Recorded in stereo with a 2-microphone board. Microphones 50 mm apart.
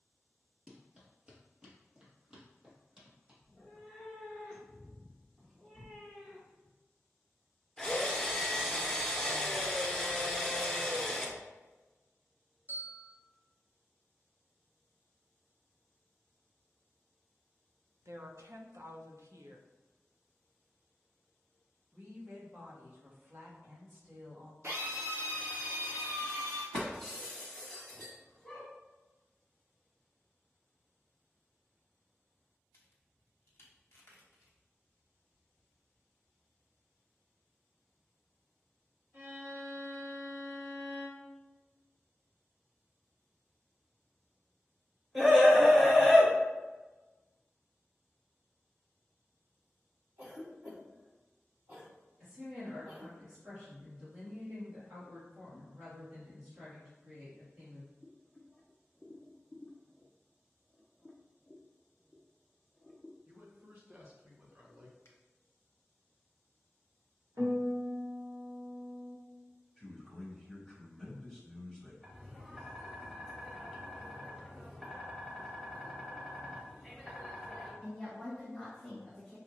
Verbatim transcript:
There are ten thousand here. Three red bodies were flat and still on. Assyrian art found expression in delineating the outward form rather than in striving to create a theme of You would first ask me whether I like She was going to hear tremendous news that and yet one could not think of the kid.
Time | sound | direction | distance
0.7 | running footsteps | 10° right (ahead or behind) | 1.2 m
3.4 | a cat meowing | 10° left (ahead or behind) | 1.1 m
7.8 | a drill | 10° left (ahead or behind) | 0.6 m
12.7 | a bell | 35° left (ahead or behind) | 0.7 m
18.1 | a woman speaking | 70° right (ahead or behind) | 0.5 m
21.9 | a woman speaking | 40° right (ahead or behind) | 1.0 m
24.6 | a drill | 60° right (ahead or behind) | 0.9 m
26.7 | breaking glass | 15° left (ahead or behind) | 1.1 m
32.7 | a crack | 55° left (ahead or behind) | 0.9 m
39.1 | a violin | 40° right (ahead or behind) | 1.0 m
45.1 | a scream | 5° right (ahead or behind) | 0.9 m
50.2 | a cough | 30° right (ahead or behind) | 1.8 m
52.2 | a woman speaking | 35° right (ahead or behind) | 1.6 m
58.0 | boiling | 20° left (ahead or behind) | 0.6 m
63.3 | a man speaking | 30° right (ahead or behind) | 0.9 m
65.0 | a finger snap | 55° left (ahead or behind) | 0.8 m
67.4 | a guitar | 55° right (ahead or behind) | 1.9 m
69.8 | a man speaking | 5° right (ahead or behind) | 1.6 m
72.0 | tapping | 10° right (ahead or behind) | 1.0 m
77.8 | a woman speaking | 5° left (ahead or behind) | 0.8 m